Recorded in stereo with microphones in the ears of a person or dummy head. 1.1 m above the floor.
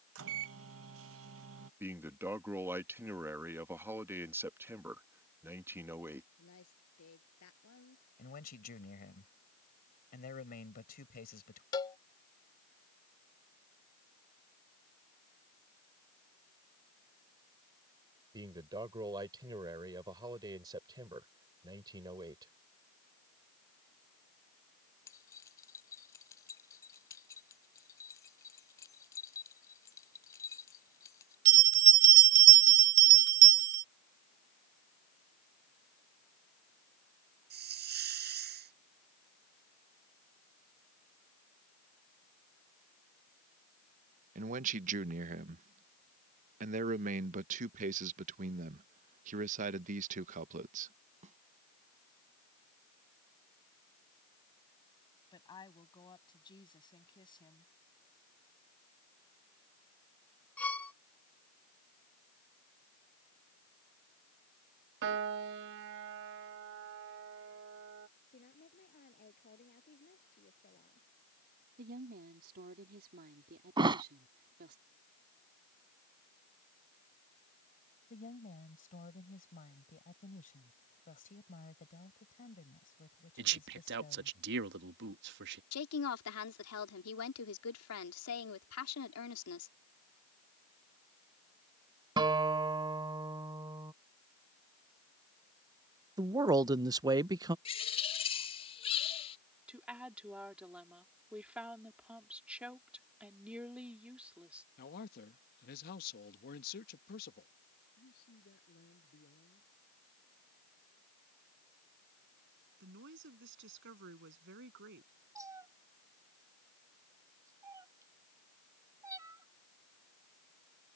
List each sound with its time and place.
0.1 s a microwave: 70° right (ahead or behind)
1.8 s a man speaking: 15° right (ahead or behind)
6.4 s a woman speaking: 80° left
8.2 s a man speaking: 45° left (ahead or behind)
11.7 s a cowbell: 20° left (ahead or behind)
18.3 s a man speaking: 20° right (ahead or behind)
25.1 s keys jangling: 15° left (ahead or behind)
31.4 s a bell: 90° right
37.5 s a hiss: 55° right (ahead or behind)
44.4 s a man speaking: 40° right (ahead or behind)
51.2 s a snare drum: 40° right (ahead or behind)
55.3 s a woman speaking: 25° left (ahead or behind)
60.6 s a violin: 10° left (ahead or behind)
65.0 s a piano: 60° right (ahead or behind)
68.3 s a woman speaking: 50° left (ahead or behind)
71.8 s a woman speaking: 50° right (ahead or behind)
73.8 s a thud: 25° right (ahead or behind)
78.1 s a woman speaking: 40° left (ahead or behind)
83.4 s a man speaking: 60° right (ahead or behind)
85.7 s a woman speaking: 80° left
92.2 s a guitar: 15° right (ahead or behind)
96.2 s a man speaking: 20° right (ahead or behind)
97.7 s a bird: 30° left (ahead or behind)
99.7 s a woman speaking: 5° right (ahead or behind)
104.8 s a man speaking: 50° left (ahead or behind)
108.0 s a man speaking: 60° left (ahead or behind)
112.8 s a woman speaking: 60° right (ahead or behind)
115.3 s a cat meowing: 15° right (ahead or behind)